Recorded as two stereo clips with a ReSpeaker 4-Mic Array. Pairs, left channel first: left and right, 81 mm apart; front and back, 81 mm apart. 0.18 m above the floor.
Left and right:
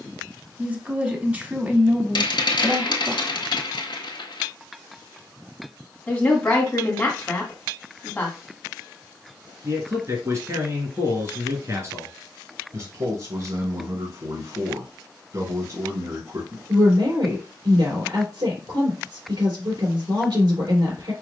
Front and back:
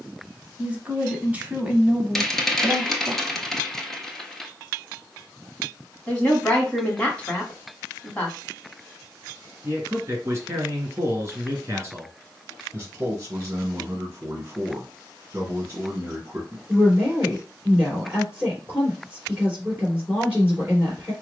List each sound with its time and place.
0.6 s a woman speaking: 135° right, 1.2 m
2.1 s a rattle: 85° left, 1.1 m
6.1 s a woman speaking: 50° left, 1.3 m
9.6 s a man speaking: 130° right, 2.5 m
12.7 s a man speaking: 120° right, 2.5 m
16.7 s a woman speaking: 105° right, 3 m